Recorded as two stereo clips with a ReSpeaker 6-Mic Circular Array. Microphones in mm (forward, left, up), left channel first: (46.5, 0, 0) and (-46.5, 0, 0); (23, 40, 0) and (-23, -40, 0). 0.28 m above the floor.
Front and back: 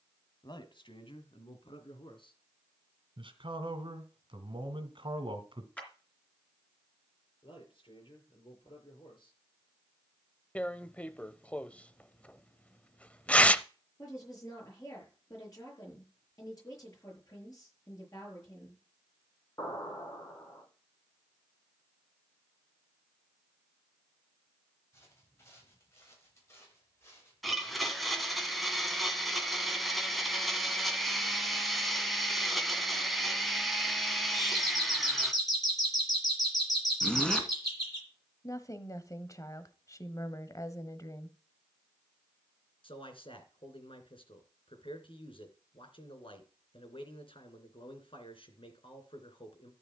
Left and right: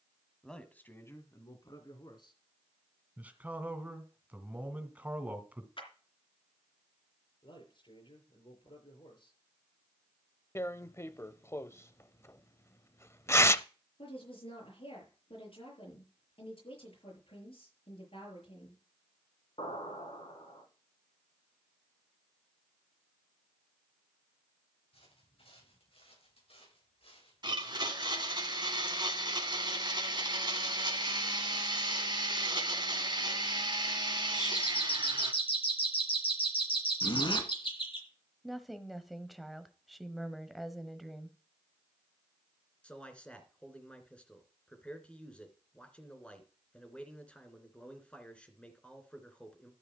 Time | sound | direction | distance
0.4 | a man speaking | 25° right | 1.8 m
3.2 | a man speaking | 165° left | 2 m
5.8 | a clap | 75° left | 3 m
7.4 | a man speaking | 35° left | 6.5 m
10.6 | tearing paper | 65° left | 0.6 m
14.0 | a woman speaking | 50° left | 6.5 m
19.6 | an explosion | 55° left | 9 m
24.9 | footsteps | 60° left | 8 m
27.4 | a blender | 90° right | 1.6 m
34.3 | a doorbell | 50° left | 7.5 m
37.0 | a zipper | 80° left | 2.5 m
38.4 | a woman speaking | 30° right | 1.1 m
42.8 | a man speaking | 20° right | 3 m